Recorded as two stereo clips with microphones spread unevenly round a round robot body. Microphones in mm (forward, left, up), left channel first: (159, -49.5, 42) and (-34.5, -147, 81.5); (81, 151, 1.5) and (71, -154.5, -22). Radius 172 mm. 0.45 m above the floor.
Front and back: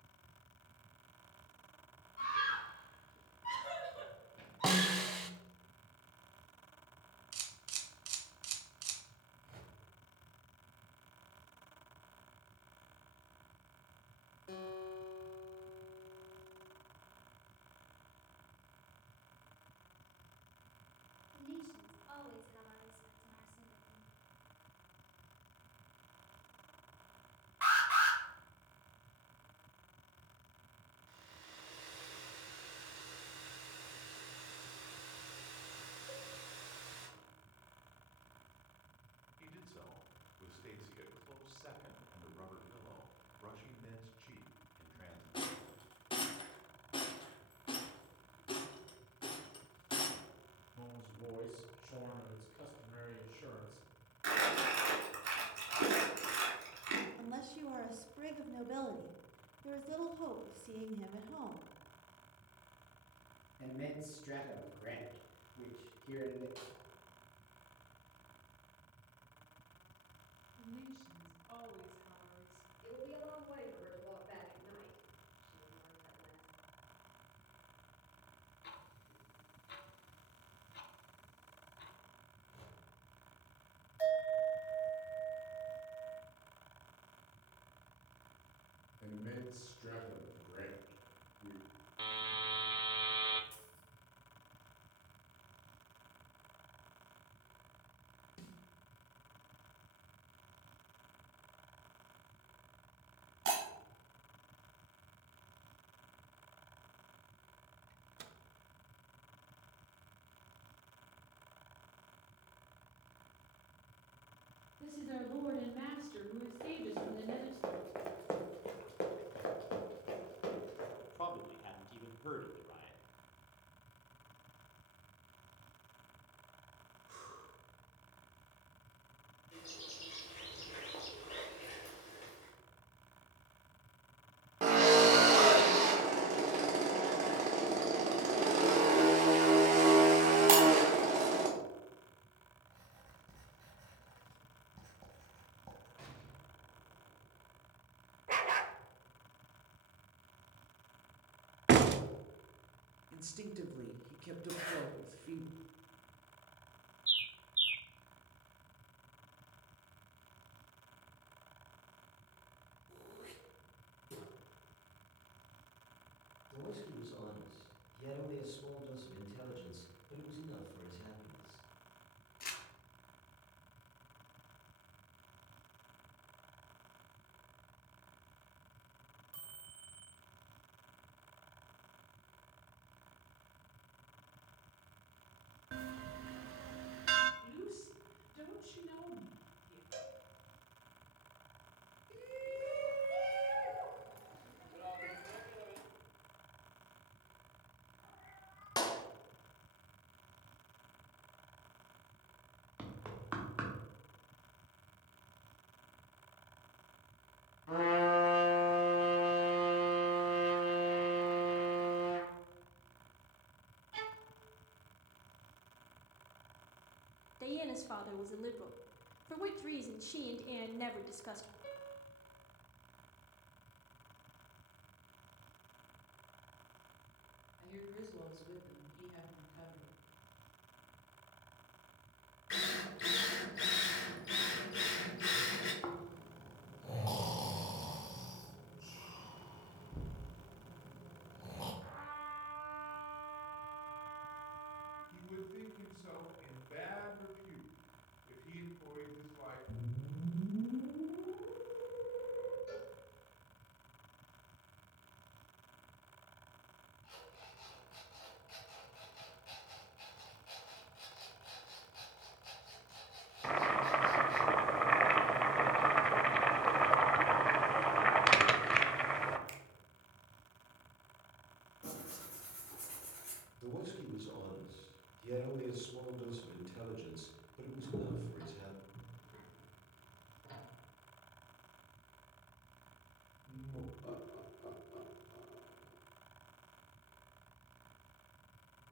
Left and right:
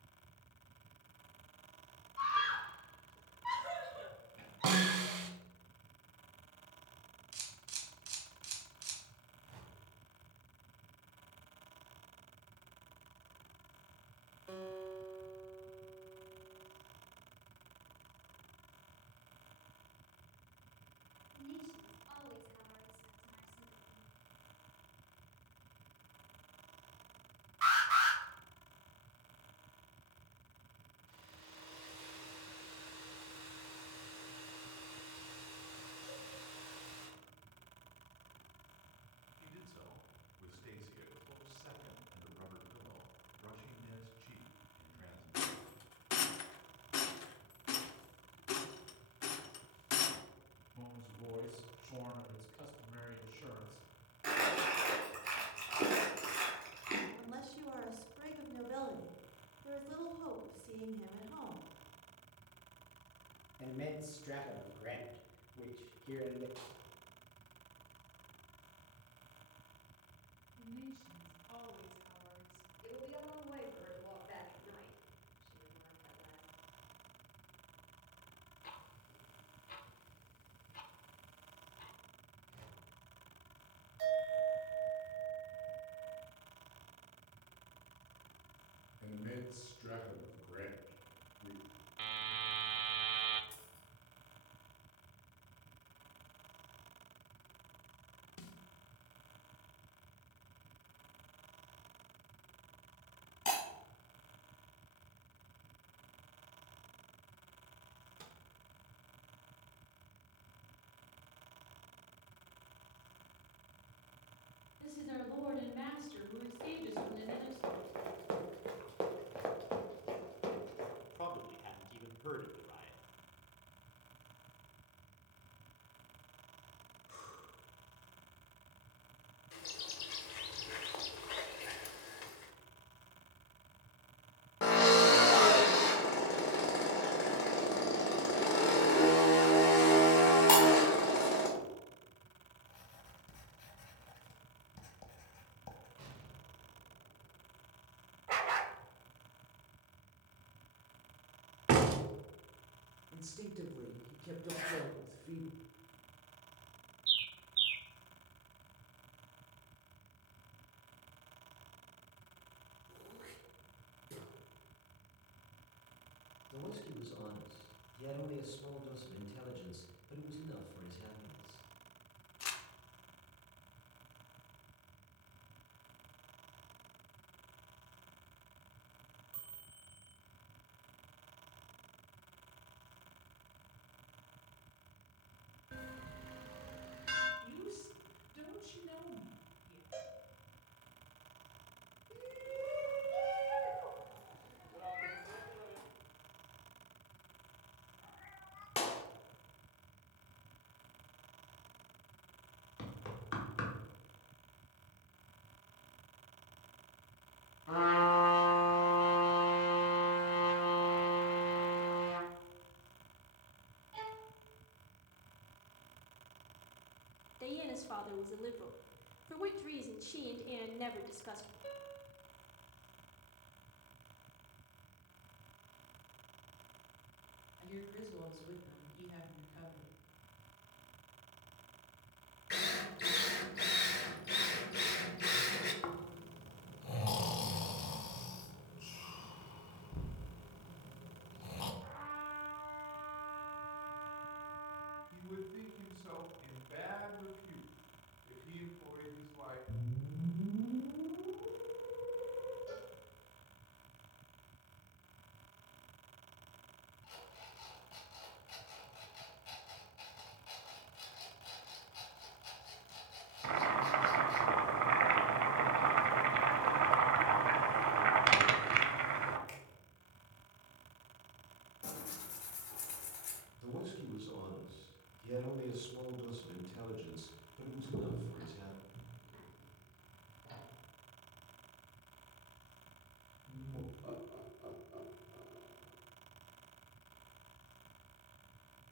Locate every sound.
2.2 s a scream: 60° left, 1.5 m; by 5.2 s 45° right, 2.5 m
4.6 s a snare drum: 65° right, 1.0 m
7.3 s a camera shutter: 145° right, 1.0 m
9.4 s a whoosh: 100° right, 1.1 m
14.5 s a guitar: 10° right, 0.9 m
21.3 s a woman speaking: 70° right, 3.5 m
27.6 s an alarm: 65° right, 3 m
31.1 s a hair dryer: 155° right, 1.5 m
36.1 s a cowbell: 75° left, 1.7 m
39.4 s a man speaking: 65° right, 2 m
45.3 s a rattle: 70° left, 0.5 m
50.7 s a man speaking: 15° right, 2.5 m
54.2 s crumpling: 160° right, 1.7 m
57.2 s a woman speaking: 100° right, 0.9 m
63.6 s a man speaking: 20° left, 3 m
66.6 s a snare drum: 95° right, 2.5 m
70.6 s a woman speaking: 90° right, 2.5 m
72.8 s a woman speaking: 75° left, 2 m
78.6 s ticking: 25° left, 0.6 m
82.5 s a whoosh: 30° right, 1.2 m
84.0 s a bell: 70° right, 2 m
89.0 s a man speaking: 85° left, 2.5 m
92.0 s a buzzer: 80° right, 0.8 m
93.5 s a dropped coin: 70° left, 3 m
98.4 s a snare drum: 60° left, 0.6 m
103.5 s breaking glass: 160° left, 1.3 m
107.9 s a microwave: 125° right, 0.6 m
114.8 s a woman speaking: 105° left, 1.6 m
116.6 s running footsteps: 100° right, 3 m; by 120.9 s 25° left, 3.5 m
121.0 s a man speaking: 30° left, 0.9 m
127.1 s breathing: 160° left, 1.1 m
129.5 s a bird: 85° left, 0.8 m
134.6 s a drill: 145° left, 0.7 m
140.5 s breaking glass: 150° left, 0.9 m
142.7 s writing: 130° left, 0.7 m
146.0 s an explosion: 60° right, 2.5 m
148.3 s a dog barking: 95° right, 0.7 m
151.7 s a door slam: 115° right, 0.6 m
153.1 s a woman speaking: 150° right, 0.8 m
154.5 s a zipper: 25° left, 2.5 m
157.1 s a bird: 70° right, 0.6 m
162.9 s throat clearing: 30° right, 3 m
166.5 s a man speaking: 50° left, 2.5 m
172.4 s crumpling: 55° left, 0.8 m
179.3 s a chime: 130° right, 3 m
185.7 s a bell: 140° right, 0.6 m
187.4 s a woman speaking: 25° left, 3.5 m
189.9 s a cowbell: 175° right, 0.6 m
192.1 s a shout: 155° right, 1.0 m
194.8 s a cat meowing: 75° left, 0.9 m
198.8 s a clap: 30° left, 0.6 m
202.8 s knocking: 110° left, 1.0 m
207.7 s a trumpet: 45° left, 1.5 m
213.9 s a violin: 160° right, 0.5 m
217.4 s a woman speaking: 10° left, 0.8 m
221.6 s a piano: 20° left, 0.7 m
227.6 s a woman speaking: 60° left, 2.5 m
232.5 s a drill: 30° left, 0.9 m
235.8 s snoring: 85° left, 0.7 m
241.8 s a trumpet: 80° right, 3 m
245.1 s a man speaking: 20° right, 3 m
249.7 s a whoosh: 60° left, 3 m
252.7 s a cowbell: 15° right, 3.5 m
257.0 s an alarm clock: 75° left, 1.7 m
263.4 s boiling: 60° right, 0.8 m
269.5 s a finger snap: 145° left, 0.7 m
271.8 s tearing paper: 90° left, 1.6 m
273.6 s a man speaking: 110° right, 2.5 m
277.8 s a crack: 50° right, 3.5 m
283.5 s laughter: 25° right, 1.8 m